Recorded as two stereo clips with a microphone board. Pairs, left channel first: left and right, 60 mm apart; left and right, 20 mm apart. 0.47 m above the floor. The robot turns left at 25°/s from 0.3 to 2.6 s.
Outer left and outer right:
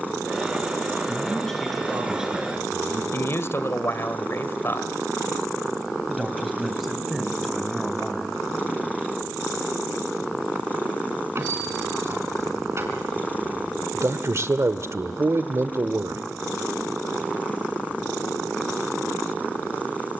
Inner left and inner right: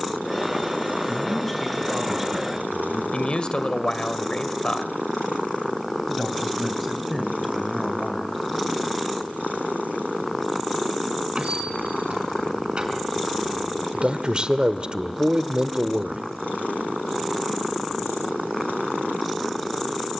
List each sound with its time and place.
1.1 s a man speaking: 20° left, 6 m; by 3.0 s 20° right, 6 m
3.1 s a man speaking: 45° left (ahead or behind), 1.6 m
6.1 s a man speaking: centre (ahead or behind), 3 m
11.3 s a squeak: 45° right (ahead or behind), 2.5 m
13.9 s a man speaking: 50° right (ahead or behind), 1.3 m